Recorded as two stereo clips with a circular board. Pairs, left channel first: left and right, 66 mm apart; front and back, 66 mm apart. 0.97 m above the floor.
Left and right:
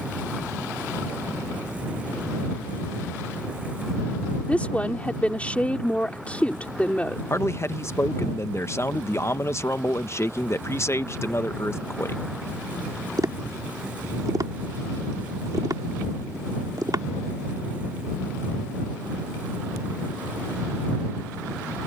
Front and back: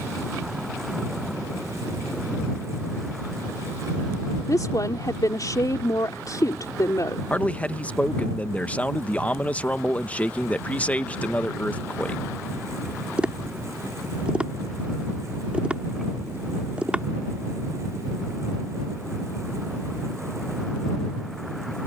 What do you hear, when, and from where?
4.5 s a woman speaking: 25° left
7.3 s a man speaking: 60° left
13.2 s tapping: 110° right